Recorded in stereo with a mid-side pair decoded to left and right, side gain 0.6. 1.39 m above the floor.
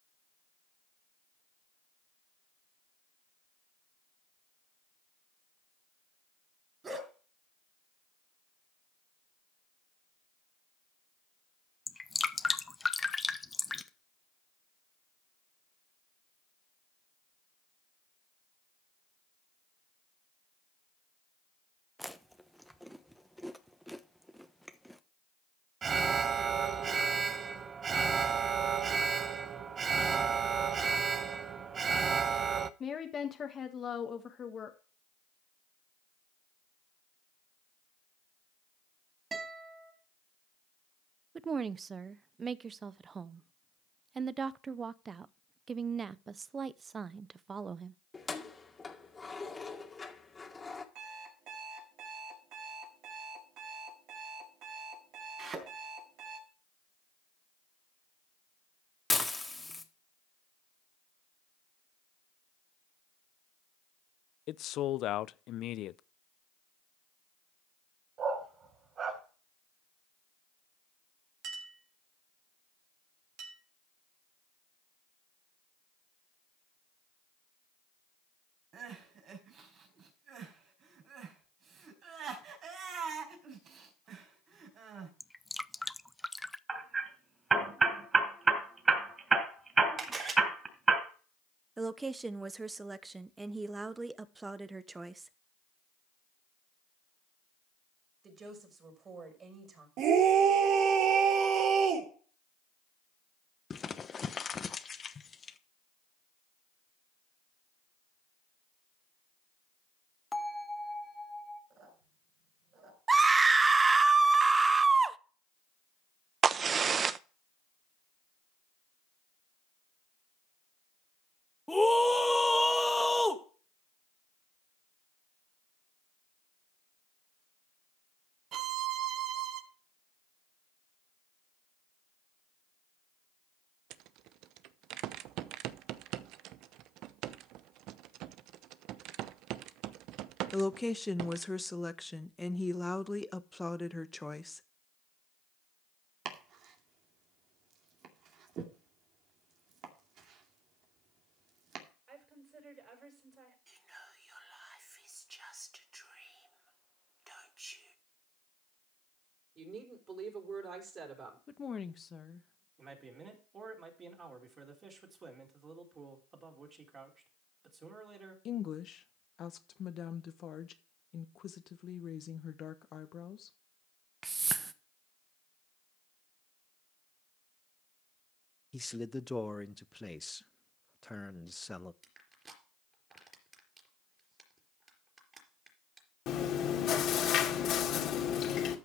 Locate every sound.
6.8 s a dog barking: 30° right, 4.5 m
11.9 s dripping: 20° left, 1.0 m
22.0 s chewing: 5° right, 1.1 m
25.8 s an alarm: 35° right, 0.9 m
32.8 s a woman speaking: 35° left, 1.5 m
39.3 s a guitar: 30° right, 3.5 m
41.4 s a woman speaking: 35° right, 0.7 m
48.1 s keys jangling: 20° left, 2 m
51.0 s an alarm clock: 65° right, 4.5 m
55.4 s a thud: 45° right, 4 m
59.1 s dishes clattering: 10° left, 1.9 m
64.5 s a man speaking: 60° left, 0.5 m
68.2 s a dog barking: 45° right, 3.5 m
71.4 s a clink: 70° right, 3 m
78.7 s crying: 50° right, 4.5 m
85.2 s dripping: straight ahead, 0.5 m
86.7 s hammering: 25° right, 4.5 m
90.0 s a camera shutter: 35° right, 3.5 m
91.8 s a woman speaking: 20° right, 1.0 m
98.2 s a woman speaking: 35° right, 5 m
100.0 s a scream: 65° right, 3.5 m
103.7 s crumpling: 30° left, 1.1 m
110.3 s a bell: 10° left, 1.8 m
111.7 s a squeak: 50° right, 5.5 m
113.1 s a scream: 25° right, 0.7 m
116.4 s a crack: 40° right, 0.7 m
121.7 s a scream: 5° left, 1.8 m
128.5 s a violin: 55° right, 1.5 m
133.9 s a rattle: 65° right, 0.6 m
140.5 s a woman speaking: 10° left, 0.9 m
146.2 s chopping: 55° right, 2 m
152.1 s a woman speaking: 35° right, 5.5 m
153.7 s whispering: 15° right, 0.9 m
159.6 s a woman speaking: 40° right, 5.5 m
161.5 s a woman speaking: 30° left, 1.2 m
162.8 s a man speaking: 35° right, 4 m
168.4 s a woman speaking: 50° left, 1.3 m
174.2 s a whoosh: 25° right, 1.1 m
178.7 s a man speaking: 10° left, 0.6 m
182.0 s crushing: 25° right, 4 m
186.3 s chewing: 60° left, 2 m